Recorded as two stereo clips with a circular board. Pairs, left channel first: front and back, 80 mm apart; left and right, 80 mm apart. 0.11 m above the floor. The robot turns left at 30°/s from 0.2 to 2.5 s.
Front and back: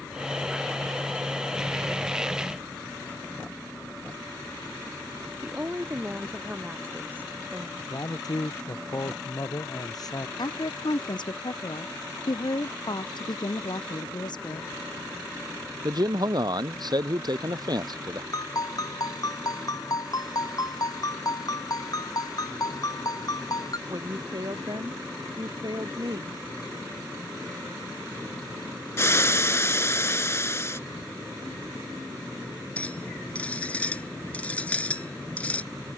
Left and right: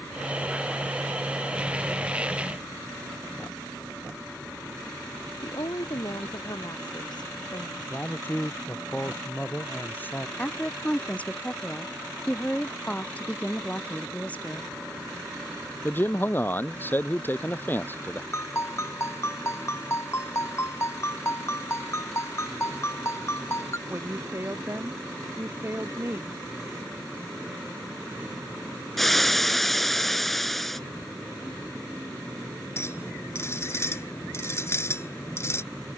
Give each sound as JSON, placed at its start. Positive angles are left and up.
{"t": 5.4, "sound": "a woman speaking", "azimuth_deg": 110}
{"t": 7.8, "sound": "a man speaking", "azimuth_deg": 25}
{"t": 10.4, "sound": "a woman speaking", "azimuth_deg": 20}
{"t": 15.8, "sound": "a man speaking", "azimuth_deg": 155}
{"t": 18.3, "sound": "a ringtone", "azimuth_deg": 35}
{"t": 23.9, "sound": "a woman speaking", "azimuth_deg": -150}
{"t": 29.0, "sound": "frying", "azimuth_deg": 5}
{"t": 32.8, "sound": "a clink", "azimuth_deg": 60}